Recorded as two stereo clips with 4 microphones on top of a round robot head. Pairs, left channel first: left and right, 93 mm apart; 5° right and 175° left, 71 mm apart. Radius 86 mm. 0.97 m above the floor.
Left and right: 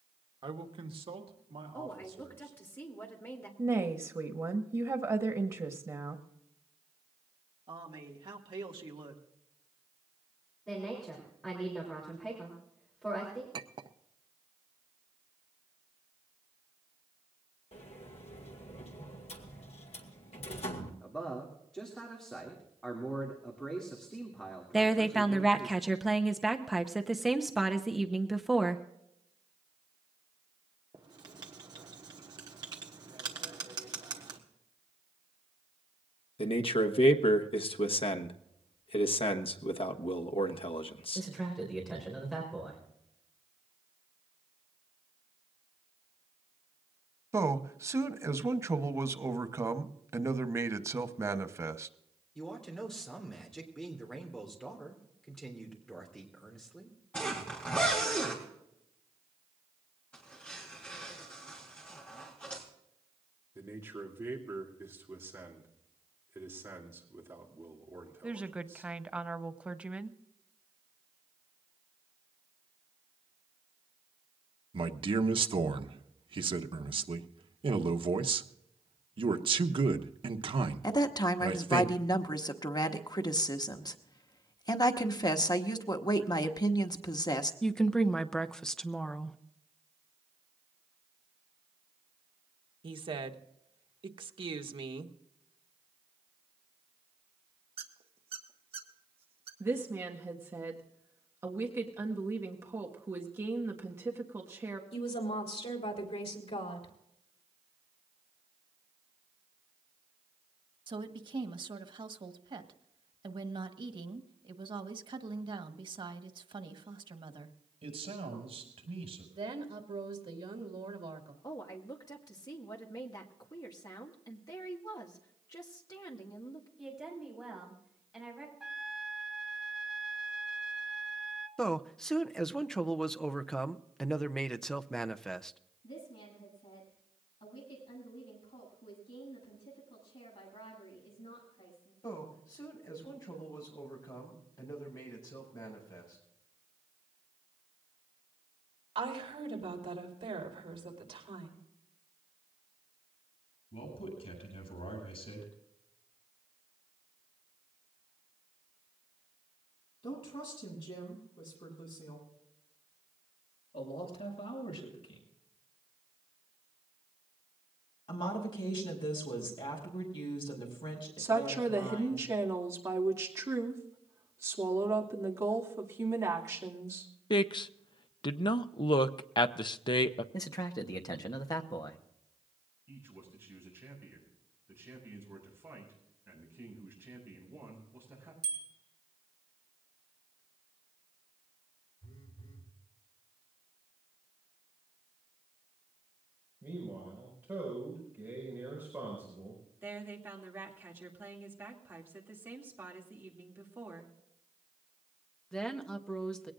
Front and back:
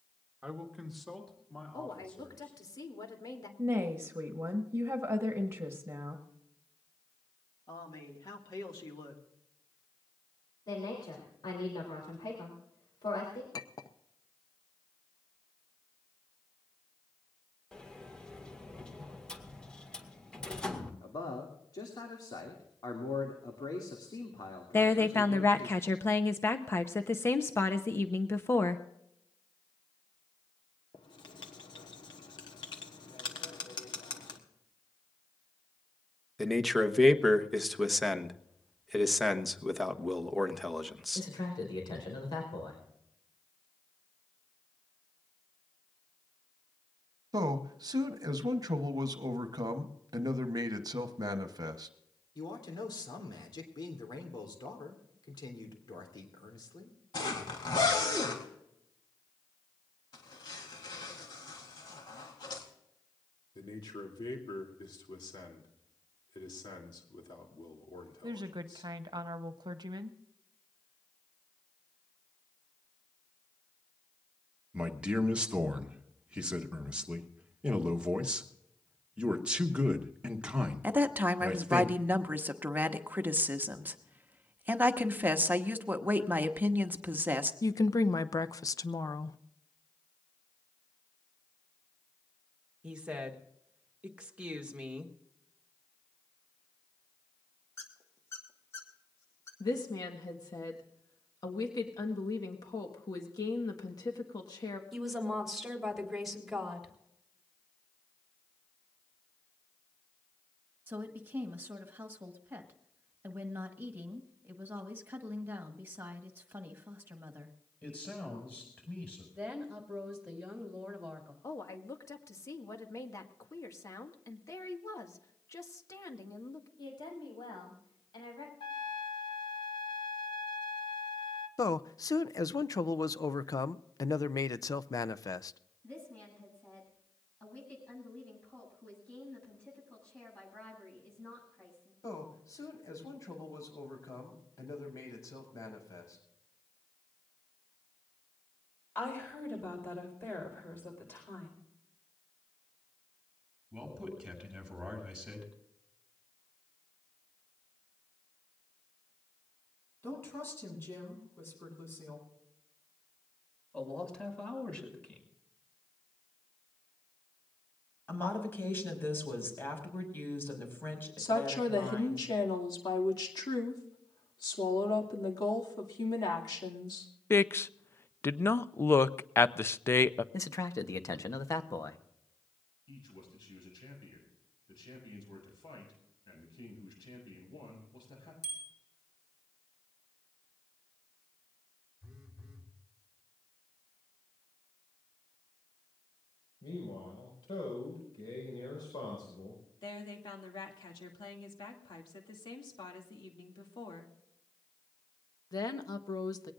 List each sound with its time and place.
0.4 s a man speaking: 110° right, 1.3 m; by 2.6 s 80° right, 3 m
1.7 s a woman speaking: 25° left, 3 m
3.6 s a woman speaking: 140° right, 1.2 m
7.7 s a man speaking: 45° right, 2 m
10.7 s a woman speaking: 5° left, 3.5 m
13.5 s a clink: 45° right, 0.6 m
17.7 s a sliding door: 70° left, 1.9 m
21.0 s a man speaking: 10° left, 2.5 m
24.7 s a woman speaking: straight ahead, 0.9 m
30.9 s writing: 35° right, 1.3 m
36.4 s a man speaking: 85° left, 1.2 m
41.1 s a man speaking: straight ahead, 4.5 m
47.3 s a man speaking: 150° right, 1.0 m
52.4 s a man speaking: 5° left, 3.5 m
57.1 s a zipper: 10° left, 3.5 m
63.5 s a man speaking: 25° right, 3 m
68.2 s a woman speaking: 170° right, 1.0 m
74.7 s a man speaking: 110° right, 1.1 m
80.8 s a woman speaking: 120° left, 1.2 m
87.6 s a woman speaking: 10° left, 0.8 m
92.8 s a woman speaking: 110° right, 1.2 m
97.8 s a squeak: 65° right, 1.2 m
99.6 s a woman speaking: 30° right, 1.4 m
104.9 s a woman speaking: 90° left, 4 m
110.9 s a woman speaking: 120° right, 1.4 m
117.8 s a man speaking: 80° right, 6 m
119.3 s a woman speaking: 100° right, 2 m
121.4 s a woman speaking: 35° left, 2.0 m
126.8 s a woman speaking: straight ahead, 6.5 m
128.6 s a trumpet: 5° right, 0.9 m
131.6 s a man speaking: 5° left, 0.6 m
135.8 s a woman speaking: 65° left, 9 m
142.0 s a man speaking: 35° left, 6.5 m
148.9 s a woman speaking: 70° right, 4.5 m
153.7 s a man speaking: 90° left, 8 m
160.0 s a woman speaking: 50° left, 9.5 m
163.7 s a man speaking: 70° left, 6.5 m
168.1 s a woman speaking: 55° left, 5.5 m
171.2 s a woman speaking: 30° right, 2.5 m
177.3 s a man speaking: 50° left, 0.6 m
180.3 s a man speaking: 40° left, 1.1 m
182.9 s a man speaking: 20° right, 7 m
188.4 s a bicycle bell: 45° right, 4.5 m
192.0 s a phone buzzing: 90° left, 3.5 m
196.6 s a man speaking: 20° right, 5 m
199.8 s a woman speaking: 20° right, 2.5 m
205.5 s a woman speaking: 10° left, 1.3 m